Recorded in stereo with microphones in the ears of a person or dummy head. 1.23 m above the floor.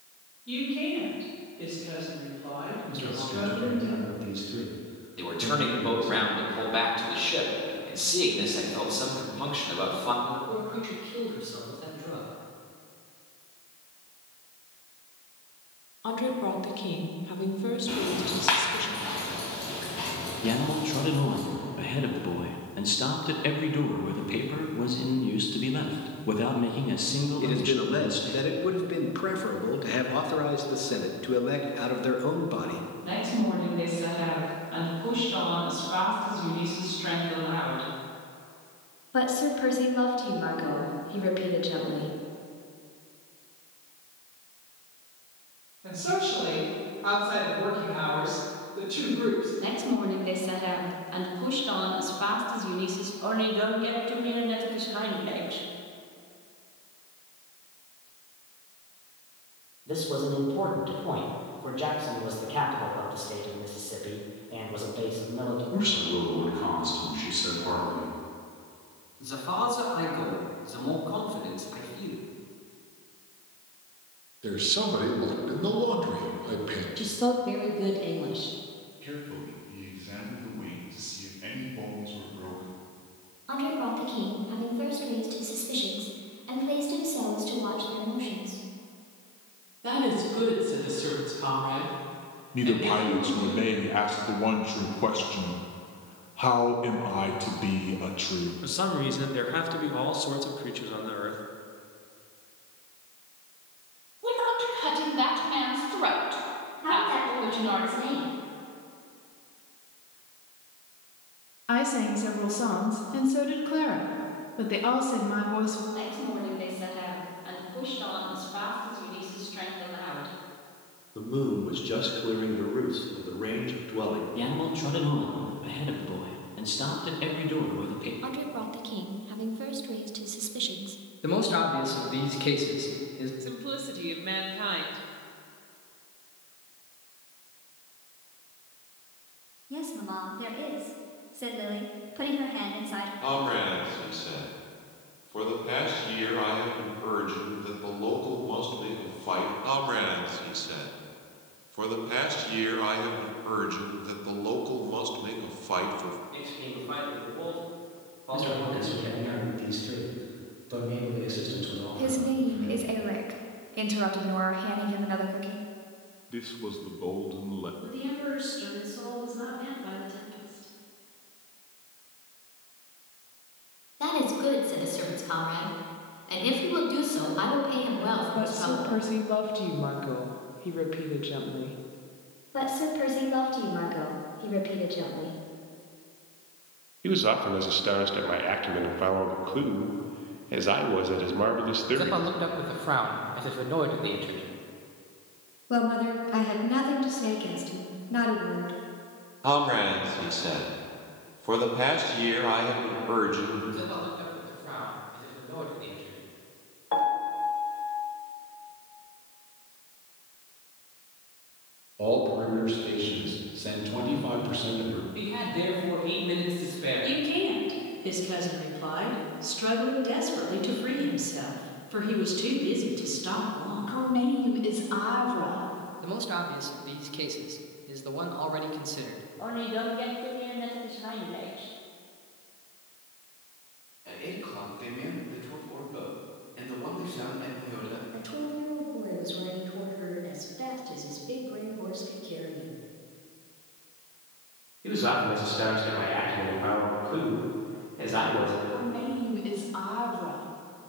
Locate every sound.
0.5 s a woman speaking: 5° left (ahead or behind), 2 m; by 3.9 s 30° right (ahead or behind), 4 m
2.9 s a man speaking: 45° right (ahead or behind), 2.5 m
5.2 s a man speaking: 5° left (ahead or behind), 1.5 m
10.2 s a man speaking: 60° right (ahead or behind), 2 m
16.0 s a woman speaking: 70° left (ahead or behind), 1.0 m
17.9 s ticking: 15° left (ahead or behind), 1.9 m
20.4 s a man speaking: 45° left (ahead or behind), 0.6 m
27.4 s a man speaking: 65° left (ahead or behind), 0.7 m
33.0 s a woman speaking: 55° right (ahead or behind), 2.0 m
39.1 s a woman speaking: 60° left (ahead or behind), 1.3 m
45.8 s a woman speaking: 80° right, 2 m
49.6 s a woman speaking: 70° right (ahead or behind), 1.1 m
53.2 s a woman speaking: 75° right (ahead or behind), 1.6 m
59.9 s a man speaking: 25° right (ahead or behind), 1.7 m
65.7 s a man speaking: 40° right (ahead or behind), 2 m
69.2 s a man speaking: 75° left (ahead or behind), 1.3 m
74.4 s a man speaking: 45° right (ahead or behind), 0.9 m
77.0 s a woman speaking: 5° right (ahead or behind), 0.5 m
79.0 s a man speaking: 45° right (ahead or behind), 1.7 m
83.5 s a woman speaking: 70° right (ahead or behind), 1.4 m
89.8 s a woman speaking: 45° right (ahead or behind), 1.5 m
92.5 s a man speaking: 40° left (ahead or behind), 0.6 m
98.6 s a man speaking: 45° left (ahead or behind), 0.5 m
104.2 s a woman speaking: 25° right (ahead or behind), 1.3 m
106.8 s a woman speaking: 50° right (ahead or behind), 2.5 m
111.7 s a woman speaking: 45° left (ahead or behind), 0.6 m
115.9 s a woman speaking: 5° left (ahead or behind), 1.8 m
121.2 s a man speaking: 20° left (ahead or behind), 0.7 m
124.3 s a man speaking: 35° left (ahead or behind), 0.9 m
128.2 s a woman speaking: 65° right (ahead or behind), 0.5 m
131.2 s a man speaking: 60° left (ahead or behind), 0.9 m
133.4 s a woman speaking: 40° right (ahead or behind), 0.7 m
139.7 s a woman speaking: 20° right (ahead or behind), 0.7 m
143.2 s a man speaking: 40° left (ahead or behind), 1.1 m
149.6 s a man speaking: 70° right (ahead or behind), 0.6 m
156.3 s a man speaking: 65° right (ahead or behind), 2 m
158.3 s a man speaking: 45° right (ahead or behind), 1.9 m
162.0 s a woman speaking: 45° right (ahead or behind), 0.7 m
166.3 s a man speaking: 5° left (ahead or behind), 0.6 m
167.8 s a woman speaking: 80° right, 1.5 m
174.0 s a woman speaking: 80° left, 1.2 m
178.3 s a woman speaking: 45° left (ahead or behind), 0.7 m
182.5 s a woman speaking: 50° left (ahead or behind), 0.8 m
187.0 s a man speaking: 45° right (ahead or behind), 0.5 m
191.9 s a man speaking: 20° right (ahead or behind), 0.5 m
195.7 s a woman speaking: 65° left (ahead or behind), 0.7 m
199.4 s a man speaking: 10° right (ahead or behind), 0.6 m
203.7 s a man speaking: 45° right (ahead or behind), 2 m
206.9 s a piano: 55° left (ahead or behind), 1.0 m
212.0 s a man speaking: 45° right (ahead or behind), 1.8 m
215.2 s a man speaking: 45° right (ahead or behind), 1.5 m
217.0 s a woman speaking: 75° right (ahead or behind), 1.6 m
223.9 s a woman speaking: 55° left (ahead or behind), 0.8 m
226.0 s a man speaking: 70° right (ahead or behind), 0.7 m
229.4 s a woman speaking: 15° left (ahead or behind), 0.7 m
234.1 s a man speaking: 40° right (ahead or behind), 2.5 m
238.1 s a woman speaking: 55° right (ahead or behind), 1.3 m
244.8 s a man speaking: 50° right (ahead or behind), 2 m
248.7 s a woman speaking: 10° left (ahead or behind), 1.4 m